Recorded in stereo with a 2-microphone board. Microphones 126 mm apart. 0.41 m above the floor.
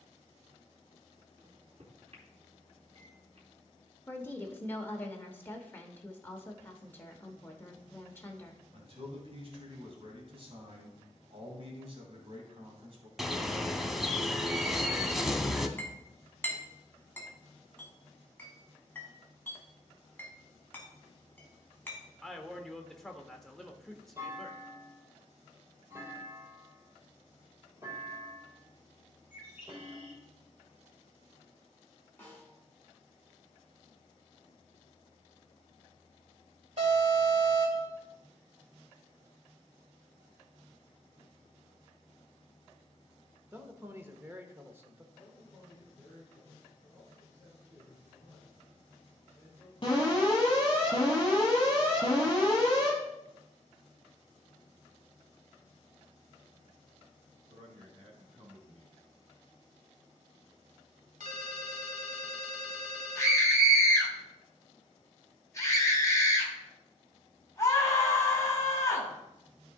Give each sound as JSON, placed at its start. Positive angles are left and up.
{"t": 1.4, "sound": "a microwave", "side_deg": -60, "distance_m": 2.5}
{"t": 4.1, "sound": "a woman speaking", "side_deg": 15, "distance_m": 0.9}
{"t": 8.7, "sound": "a man speaking", "side_deg": -50, "distance_m": 2.5}
{"t": 13.2, "sound": "a bird", "side_deg": 0, "distance_m": 0.7}
{"t": 15.8, "sound": "a clink", "side_deg": 15, "distance_m": 2.5}
{"t": 22.2, "sound": "a man speaking", "side_deg": 5, "distance_m": 0.9}
{"t": 24.2, "sound": "a clunk", "side_deg": -25, "distance_m": 4.0}
{"t": 29.3, "sound": "a bird", "side_deg": -15, "distance_m": 3.0}
{"t": 32.2, "sound": "a snare drum", "side_deg": 15, "distance_m": 4.0}
{"t": 36.8, "sound": "an alarm", "side_deg": -55, "distance_m": 3.5}
{"t": 43.5, "sound": "a man speaking", "side_deg": -20, "distance_m": 0.8}
{"t": 45.1, "sound": "a man speaking", "side_deg": 30, "distance_m": 3.5}
{"t": 49.8, "sound": "an alarm", "side_deg": 40, "distance_m": 4.0}
{"t": 57.5, "sound": "a man speaking", "side_deg": -60, "distance_m": 2.5}
{"t": 61.2, "sound": "a ringtone", "side_deg": -70, "distance_m": 1.2}
{"t": 63.2, "sound": "a scream", "side_deg": 25, "distance_m": 3.0}